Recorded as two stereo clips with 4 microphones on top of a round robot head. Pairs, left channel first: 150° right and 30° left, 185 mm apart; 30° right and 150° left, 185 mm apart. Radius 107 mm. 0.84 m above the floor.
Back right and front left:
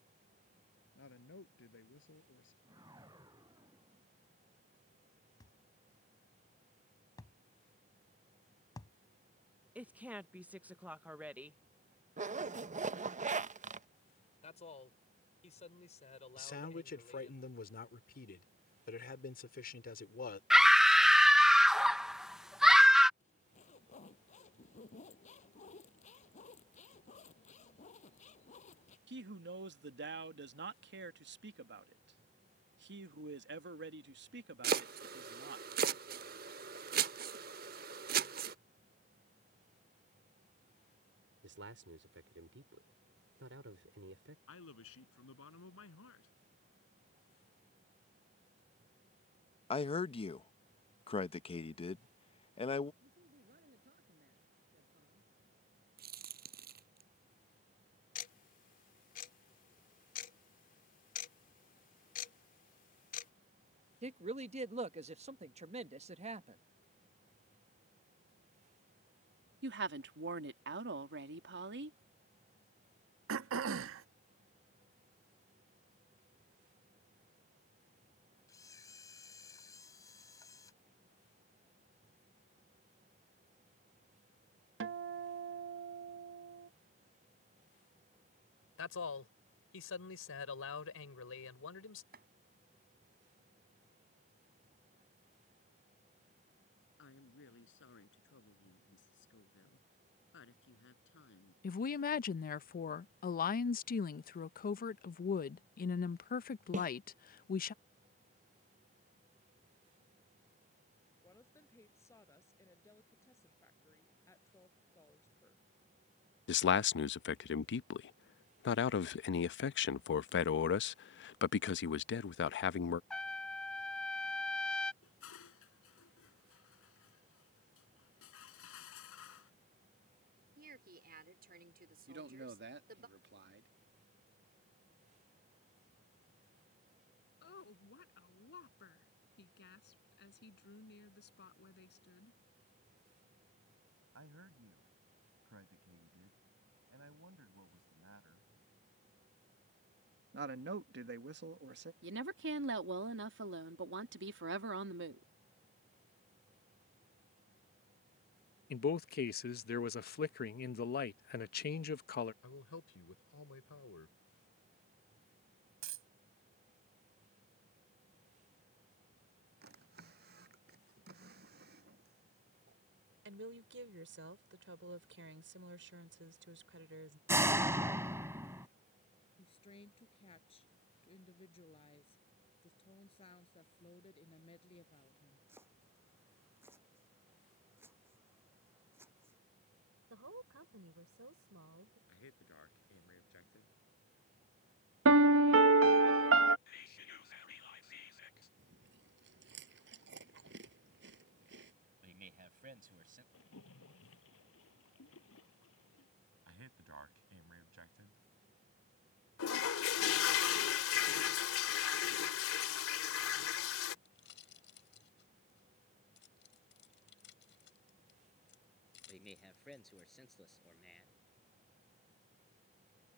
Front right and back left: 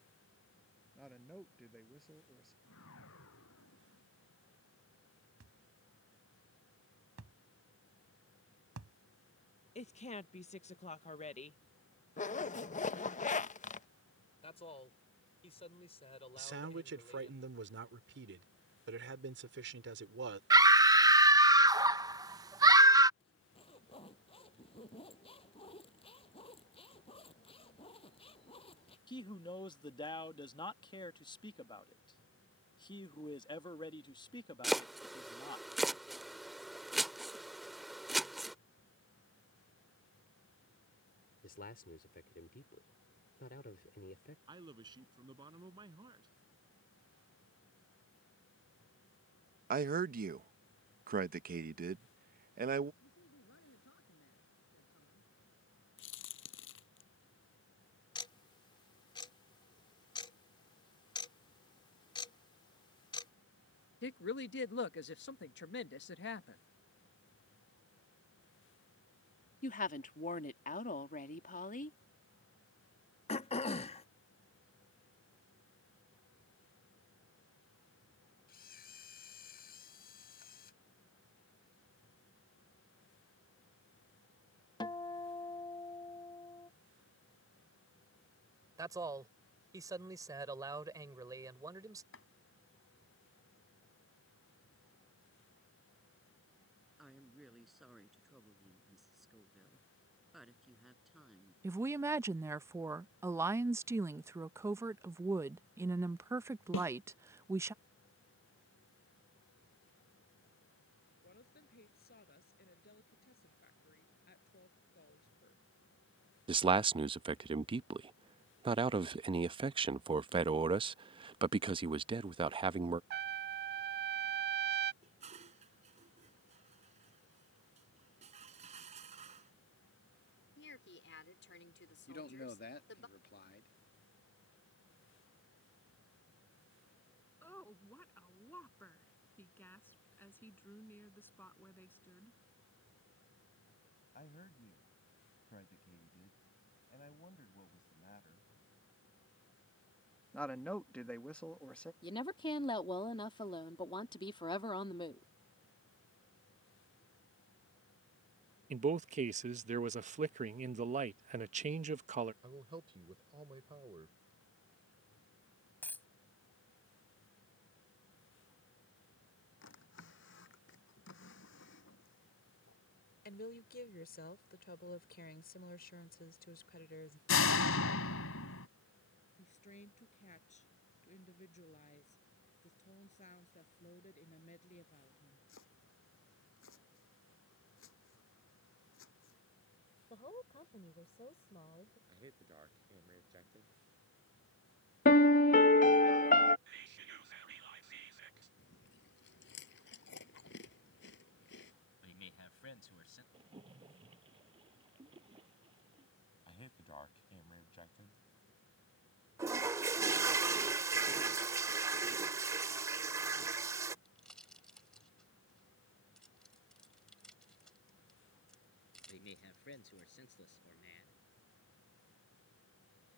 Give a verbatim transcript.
Not a note, do they whistle or squeal? It can't be six o'clock already. That's all, he suddenly said aloud. The sound which had frightened them was not repeated, but it had been sufficient as it was. He who knows the Tao does not care to speak about it. He who is ever ready to speak about it does not. This last news affected him deeply, not out of any effect. I love a sheep from the bottom of my heart. I heard you, cried the katydid, and I... You can be running and talking there, said Tom. It really did look as if something tremendous had happened. You haven't worn it out already, Polly? That's all, he suddenly said aloud angrily and wondered himself. I am really sorry to trouble you, Missus Scoville, but if you have time... If we imagine, therefore, a lion stealing through a covert of wood in an imperfect light, we shall... One of them paid sawdust in a delicatessen factory at twelve dollars per. This last news affected him deeply, not out of any affection for Phaedorus, but because he was dead without having murdered. Here, he added, turning to the soldiers. You don't know that, the he replied. Oh, what a whopper, he gasped as he drew near the spot where they stood. I heard you, cried the katydid, and I wondered what was the matter. Not a note did they whistle or say. You never can let well enough alone, but want to be forever on the move. In both cases, there was a flickering in the light and a change of color. I will help you with all my power. And will you give yourself the trouble of carrying similar assurances to his creditors? He strained to catch, to individualize, the tone sounds that floated in a medley about him. The whole company were so small. I hate the dark, Amory objected. We may have friends who are simple. I hate the dark, Amory objected. We may have friends who are senseless or mad.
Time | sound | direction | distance
0.9 | a man speaking | 120° right | ?
2.6 | a whoosh | 40° right | ?
5.4 | a thud | 140° left | ?
9.8 | a woman speaking | 45° right | ?
12.2 | a zipper | straight ahead | ?
14.4 | a man speaking | 90° right | ?
16.4 | a man speaking | 170° left | ?
20.5 | a scream | 115° left | ?
23.2 | a zipper | 95° right | ?
29.1 | a man speaking | 30° left | ?
34.6 | chopping | 60° left | ?
41.4 | a man speaking | 10° left | ?
44.5 | a man speaking | 145° right | ?
49.7 | a man speaking | 160° left | ?
53.0 | a man speaking | 15° right | ?
56.0 | a crack | 10° right | ?
58.1 | ticking | 100° right | ?
64.0 | a woman speaking | 20° right | ?
69.6 | a woman speaking | 15° left | ?
73.3 | throat clearing | 30° left | ?
78.5 | a camera shutter | 75° right | ?
84.8 | a guitar | 35° left | ?
88.8 | a man speaking | 140° right | ?
92.1 | chopping | 10° right | ?
97.0 | a woman speaking | 125° right | ?
101.6 | a woman speaking | 140° right | ?
106.7 | a snare drum | 20° right | ?
111.2 | a woman speaking | 70° right | ?
116.5 | a man speaking | 150° right | ?
123.1 | a trumpet | 125° left | ?
125.0 | dishes clattering | 155° right | ?
130.6 | a woman speaking | 10° right | ?
132.1 | a man speaking | 5° left | ?
137.4 | a woman speaking | 110° right | ?
144.2 | a man speaking | 15° left | ?
150.3 | a man speaking | 50° left | ?
152.0 | a woman speaking | 35° left | ?
158.7 | a man speaking | 170° right | ?
162.4 | a man speaking | 145° right | ?
165.8 | a dropped coin | 50° left | ?
169.6 | a drawer | 5° right | ?
173.2 | a woman speaking | 10° left | ?
177.3 | a door slam | 45° right | ?
179.4 | a woman speaking | 85° right | ?
185.5 | chopping | 45° right | ?
190.1 | a woman speaking | 30° left | ?
192.1 | a man speaking | 140° right | ?
195.1 | a piano | 15° left | ?
196.7 | whispering | 175° left | ?
198.6 | chewing | straight ahead | ?
202.0 | a man speaking | 15° right | ?
203.3 | a splash | 150° right | ?
206.5 | a man speaking | 30° left | ?
209.4 | a toilet flushing | 135° right | ?
214.1 | a pop | 120° right | ?
219.1 | a man speaking | 60° right | ?